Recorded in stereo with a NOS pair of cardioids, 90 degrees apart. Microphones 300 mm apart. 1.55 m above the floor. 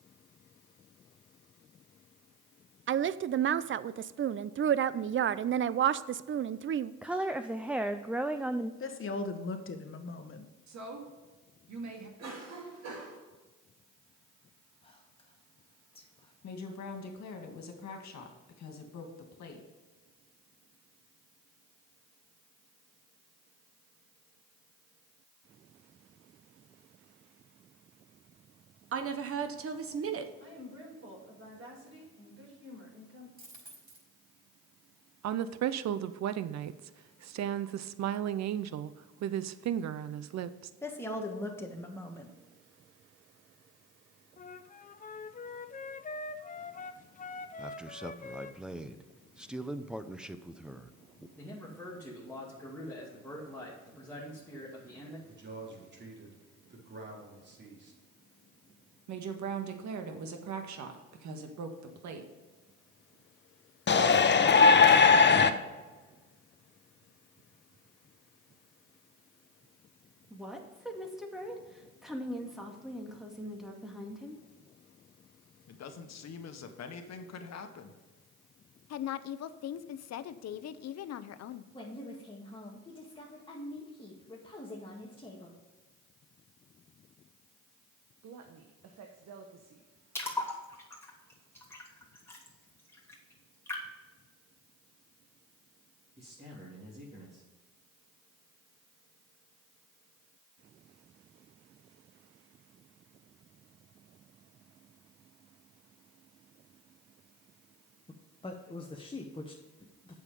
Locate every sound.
2.9 s a woman speaking: 45° right, 0.5 m
7.0 s a woman speaking: 5° right, 0.5 m
8.8 s a woman speaking: 45° left, 1.4 m
10.7 s a woman speaking: 70° right, 2.5 m
12.2 s a cough: 60° right, 4.5 m
14.8 s whispering: 20° left, 1.8 m
16.4 s a woman speaking: 60° left, 2.5 m
28.9 s a woman speaking: 50° right, 1.2 m
30.4 s a woman speaking: 45° right, 5 m
33.4 s a dropped coin: 30° right, 5 m
35.2 s a woman speaking: 65° right, 0.7 m
40.8 s a woman speaking: 10° left, 1.9 m
44.4 s a flute: 25° left, 0.8 m
47.6 s a man speaking: 5° right, 0.8 m
51.4 s a man speaking: 5° left, 2.5 m
55.3 s a man speaking: 35° right, 3.5 m
59.1 s a woman speaking: 70° right, 1.6 m
63.9 s a shout: 35° left, 1.0 m
70.3 s a woman speaking: straight ahead, 2 m
75.7 s a man speaking: 60° left, 1.4 m
78.9 s a woman speaking: 60° left, 0.7 m
81.7 s a woman speaking: 15° left, 1.9 m
88.2 s a woman speaking: 65° right, 1.2 m
90.2 s a splash: 5° left, 3 m
96.2 s a man speaking: 20° right, 3 m
108.1 s a man speaking: 15° left, 1.3 m